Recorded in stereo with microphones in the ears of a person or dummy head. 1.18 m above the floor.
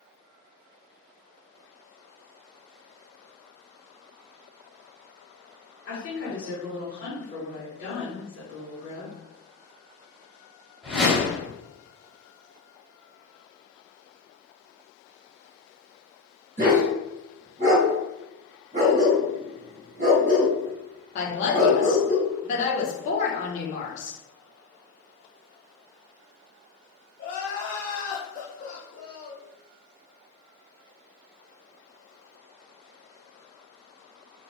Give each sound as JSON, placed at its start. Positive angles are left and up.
{"t": 5.9, "sound": "a woman speaking", "side_deg": 45, "distance_m": 0.9}
{"t": 10.8, "sound": "a whoosh", "side_deg": -5, "distance_m": 1.1}
{"t": 16.6, "sound": "a dog barking", "side_deg": -40, "distance_m": 1.1}
{"t": 21.1, "sound": "a woman speaking", "side_deg": 35, "distance_m": 0.7}
{"t": 27.2, "sound": "crying", "side_deg": 40, "distance_m": 0.9}